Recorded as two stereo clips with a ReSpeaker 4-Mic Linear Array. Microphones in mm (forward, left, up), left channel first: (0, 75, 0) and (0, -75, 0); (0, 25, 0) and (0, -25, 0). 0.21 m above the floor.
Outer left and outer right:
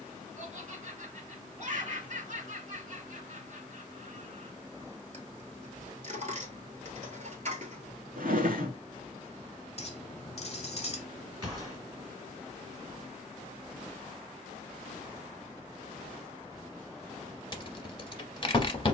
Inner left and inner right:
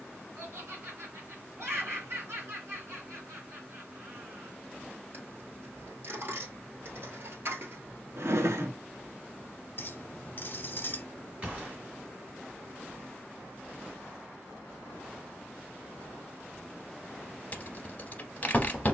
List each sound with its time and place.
0.4 s laughter: 55° right (ahead or behind), 1.9 m
5.1 s a dropped coin: 55° right (ahead or behind), 1.0 m
8.2 s a drawer: 75° right (ahead or behind), 0.6 m
9.8 s a clink: 45° left (ahead or behind), 0.7 m
11.4 s a gunshot: 30° right (ahead or behind), 2 m
17.5 s a rattle: 35° left (ahead or behind), 0.6 m